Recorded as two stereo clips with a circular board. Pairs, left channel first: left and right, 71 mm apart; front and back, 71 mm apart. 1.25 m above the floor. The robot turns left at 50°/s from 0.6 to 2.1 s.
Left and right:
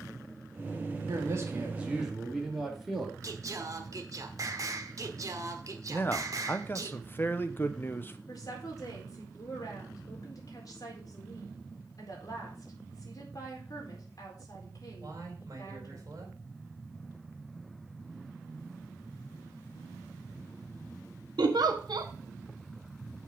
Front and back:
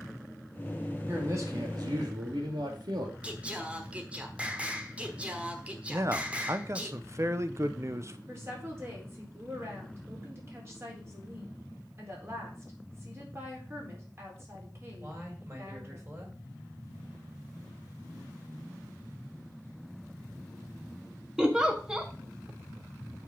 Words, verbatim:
Here in this camp, as usual, you didn't know I'd feel it. Good job, good job. Good job, good job. Now, I've got some fairly good news. For several days, he flew around, hoping to catch sight of Zelene, and at last, seated by a hermit outside a cave. Why, my dear Drusilla?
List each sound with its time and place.
1.1 s a man speaking: 125° right, 3 m; by 3.1 s 175° right, 3 m
3.2 s singing: 110° right, 1.2 m
5.9 s a man speaking: 145° left, 0.9 m
8.3 s a woman speaking: 125° left, 4.5 m
15.0 s a man speaking: 130° right, 4 m
21.4 s a giggle: 100° right, 1.4 m